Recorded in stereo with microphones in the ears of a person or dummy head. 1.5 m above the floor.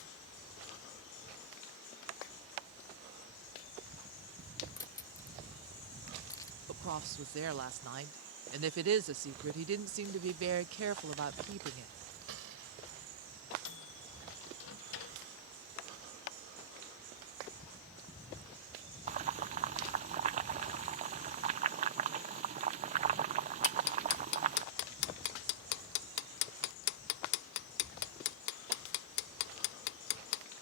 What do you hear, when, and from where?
4.8 s keys jangling: 15° left (ahead or behind)
6.7 s a woman speaking: 70° right (ahead or behind)
12.2 s a door slam: 80° right
13.7 s a microwave: 65° left (ahead or behind)
19.1 s boiling: 40° right (ahead or behind)
23.6 s ticking: 55° left (ahead or behind)